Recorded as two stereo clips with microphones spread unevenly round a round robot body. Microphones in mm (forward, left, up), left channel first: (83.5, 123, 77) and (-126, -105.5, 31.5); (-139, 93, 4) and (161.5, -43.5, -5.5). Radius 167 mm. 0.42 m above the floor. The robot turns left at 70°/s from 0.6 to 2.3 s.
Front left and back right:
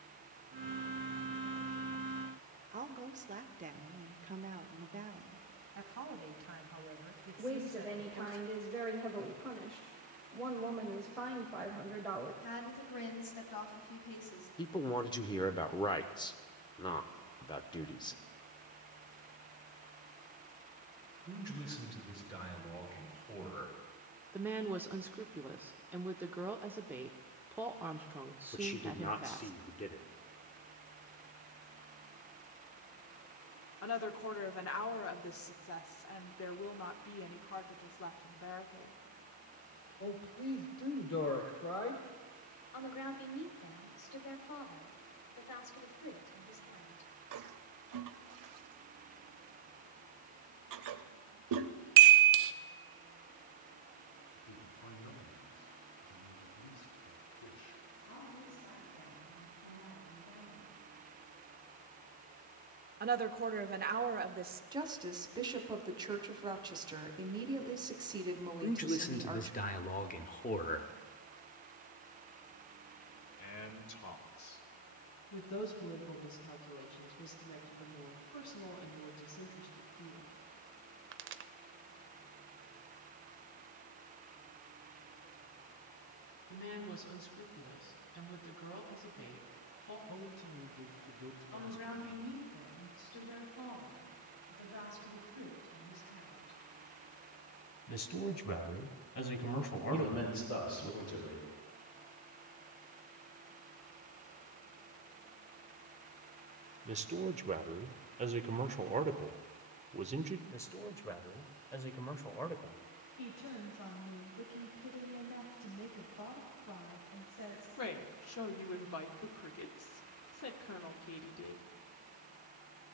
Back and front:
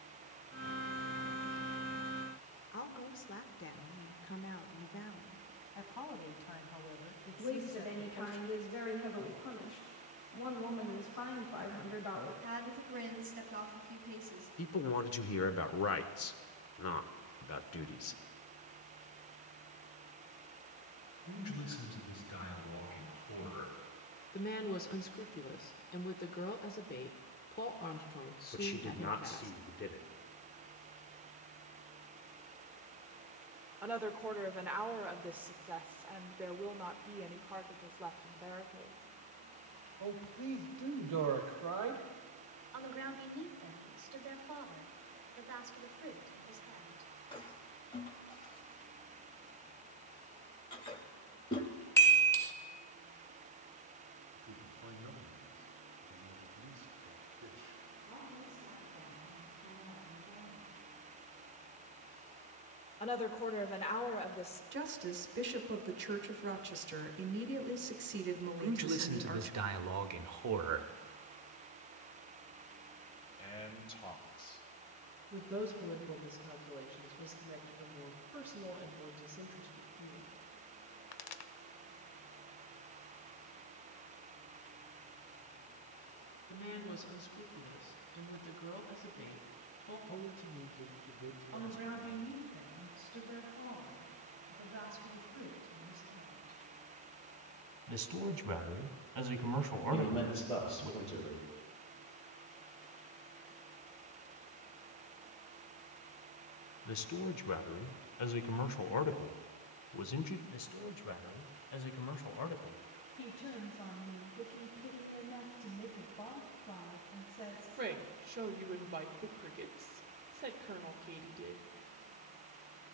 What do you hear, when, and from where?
2.7 s a woman speaking: 170° right, 1.0 m
5.8 s a woman speaking: 175° right, 2.5 m
7.4 s a woman speaking: 140° left, 2 m
12.4 s a woman speaking: 40° left, 3.5 m
14.6 s a man speaking: 125° left, 1.1 m
21.2 s a man speaking: 125° left, 6 m
24.3 s a woman speaking: 170° left, 1.0 m
28.5 s a man speaking: 115° left, 1.3 m
33.8 s a woman speaking: 55° left, 1.1 m
40.0 s a man speaking: straight ahead, 1.6 m
42.7 s a woman speaking: 5° left, 1.9 m
47.3 s a toilet flushing: 130° right, 1.0 m
52.0 s a chime: 120° right, 0.7 m
54.4 s a man speaking: 30° left, 4.5 m
58.0 s a woman speaking: 45° left, 8.5 m
63.0 s a woman speaking: 140° right, 1.0 m
64.7 s a woman speaking: 70° right, 1.3 m
68.6 s a man speaking: 20° right, 1.0 m
73.4 s a man speaking: 80° left, 1.9 m
75.3 s a woman speaking: 60° left, 5 m
81.1 s a pop: straight behind, 0.7 m
86.5 s a woman speaking: 100° left, 3.5 m
90.1 s a man speaking: 90° left, 2.5 m
91.5 s a woman speaking: 30° left, 8.5 m
97.9 s a man speaking: straight ahead, 2 m
99.9 s a man speaking: 85° left, 9.5 m
106.8 s a man speaking: 175° left, 1.1 m
110.5 s a man speaking: 130° left, 1.6 m
113.2 s a woman speaking: 80° left, 2.5 m
117.8 s a woman speaking: 25° left, 1.4 m